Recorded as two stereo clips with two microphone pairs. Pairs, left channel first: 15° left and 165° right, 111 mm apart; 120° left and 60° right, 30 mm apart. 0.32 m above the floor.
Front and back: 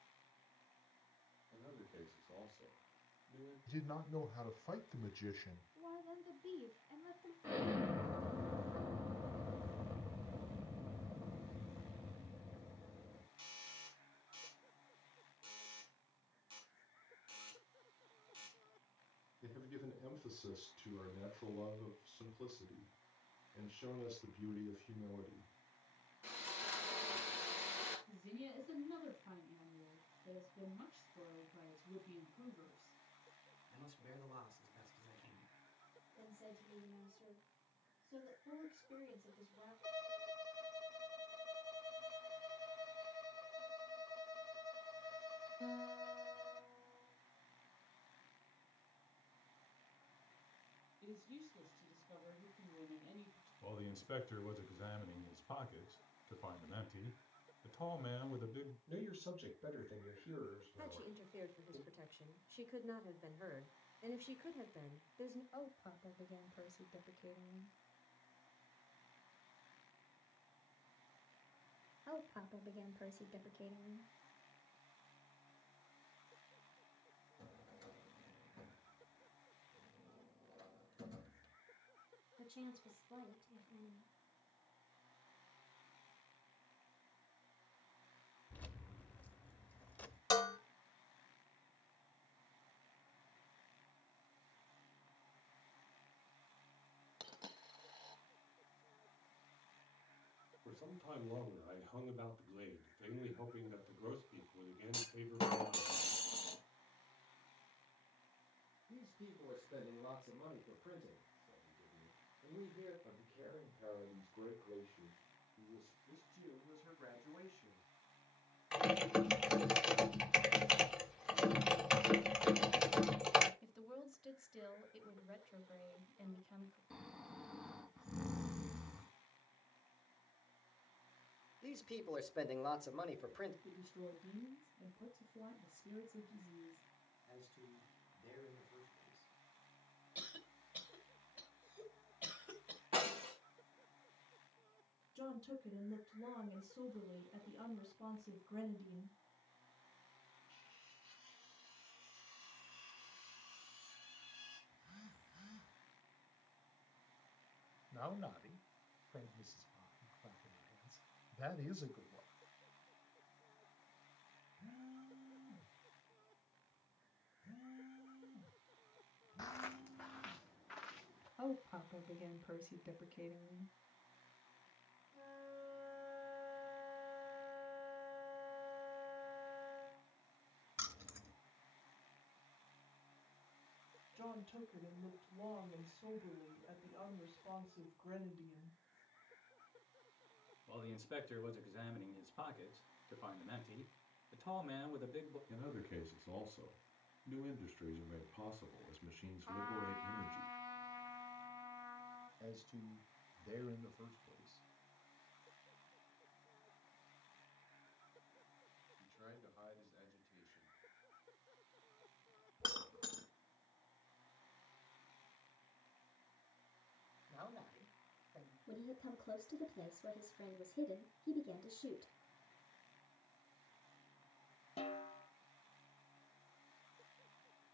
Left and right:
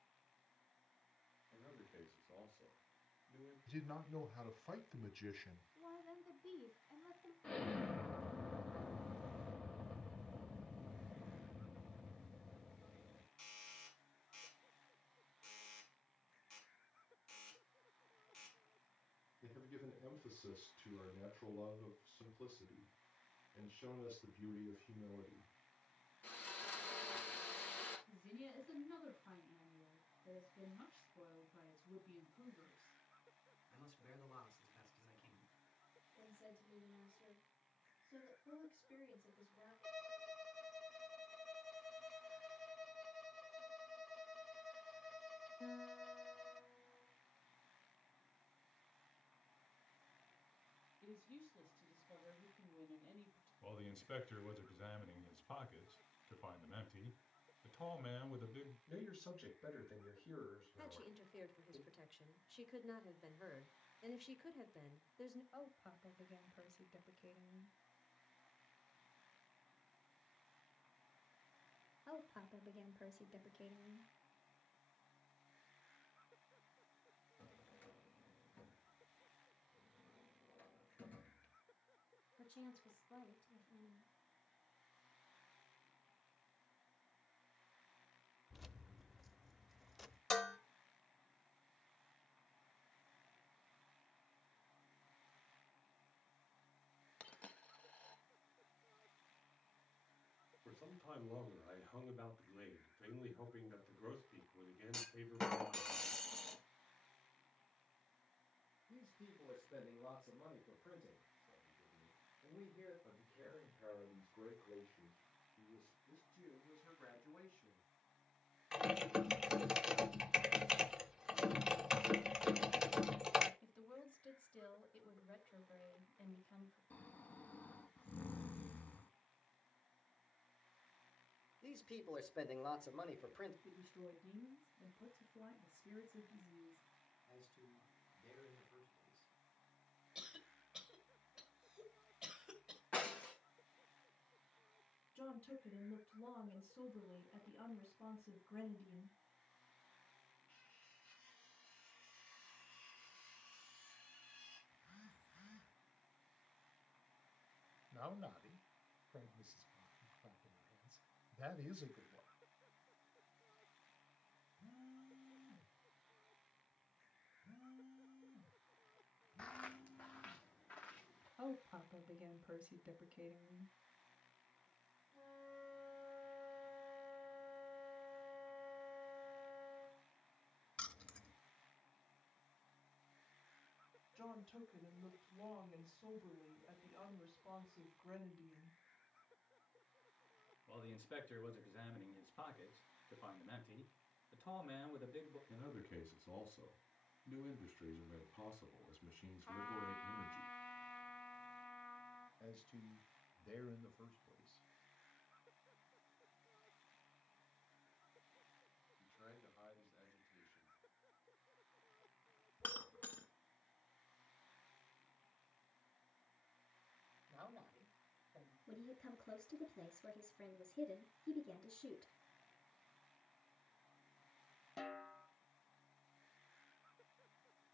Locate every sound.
1.5 s a man speaking: 145° left, 7 m
3.7 s a man speaking: 30° left, 1.1 m
5.8 s a woman speaking: 175° right, 2.5 m
7.4 s an explosion: 150° left, 1.6 m
13.4 s a doorbell: 175° left, 3 m
19.4 s a man speaking: 125° left, 4 m
26.2 s sawing: 120° left, 2.5 m
28.1 s a woman speaking: 170° left, 7 m
33.7 s a man speaking: 175° left, 4 m
36.2 s a woman speaking: 160° left, 6 m
39.8 s a violin: 160° right, 0.9 m
45.6 s a guitar: 145° left, 5.5 m
51.0 s a woman speaking: 150° left, 6.5 m
53.6 s a man speaking: 55° left, 1.9 m
58.9 s a man speaking: 175° right, 3.5 m
60.8 s a woman speaking: 140° right, 1.0 m
65.5 s a woman speaking: 50° left, 1.2 m
72.1 s a woman speaking: 145° right, 0.9 m
77.4 s a drawer: 140° left, 1.5 m
82.4 s a woman speaking: 155° left, 4.5 m
88.5 s keys jangling: 25° left, 0.5 m
90.3 s dishes clattering: 55° left, 1.2 m
97.2 s a dropped coin: 150° left, 0.8 m
100.7 s a man speaking: 165° left, 4.5 m
104.9 s a clunk: 50° left, 1.1 m
108.9 s a man speaking: 150° left, 5 m
113.0 s a man speaking: 170° left, 4 m
116.1 s a man speaking: 140° left, 6.5 m
118.7 s typing on a keyboard: 85° right, 0.7 m
123.6 s a woman speaking: 110° left, 1.6 m
126.9 s snoring: 105° left, 0.5 m
131.6 s a man speaking: 95° left, 1.1 m
133.6 s a woman speaking: 150° left, 5.5 m
137.3 s a man speaking: 90° left, 2 m
140.2 s a cough: 105° right, 1.6 m
142.9 s breaking glass: 160° left, 2.5 m
145.2 s a woman speaking: 140° left, 7 m
150.5 s cutlery clinking: 150° left, 4.5 m
154.7 s a phone buzzing: 150° left, 3.5 m
157.9 s a man speaking: 90° right, 1.2 m
164.6 s a phone buzzing: 160° left, 6 m
169.4 s footsteps: 65° left, 0.7 m; by 171.3 s 105° left, 3 m
171.4 s a woman speaking: 90° right, 1.6 m
175.1 s a flute: 145° left, 7.5 m
180.8 s keys jangling: 135° left, 0.8 m
184.2 s a woman speaking: 175° right, 3 m
190.7 s a man speaking: 135° left, 3 m
195.5 s a man speaking: 125° left, 4.5 m
199.5 s a trumpet: 135° left, 1.2 m
202.4 s a man speaking: 155° left, 1.1 m
209.0 s a man speaking: 140° left, 3.5 m
212.6 s breaking glass: 145° left, 1.0 m
217.3 s a man speaking: 105° right, 1.6 m
218.7 s a woman speaking: 60° left, 2.5 m
224.8 s a snare drum: 40° left, 0.8 m